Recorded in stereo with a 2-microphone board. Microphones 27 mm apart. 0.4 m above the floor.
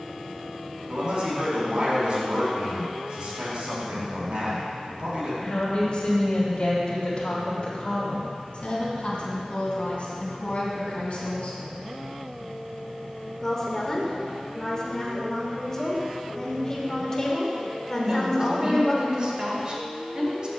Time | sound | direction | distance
0.9 | a man speaking | 50° right (ahead or behind) | 3 m
5.4 | a woman speaking | 45° left (ahead or behind) | 2 m
8.5 | a woman speaking | 50° left (ahead or behind) | 3 m
13.4 | a woman speaking | 25° left (ahead or behind) | 1.3 m
17.9 | a woman speaking | 40° right (ahead or behind) | 1.7 m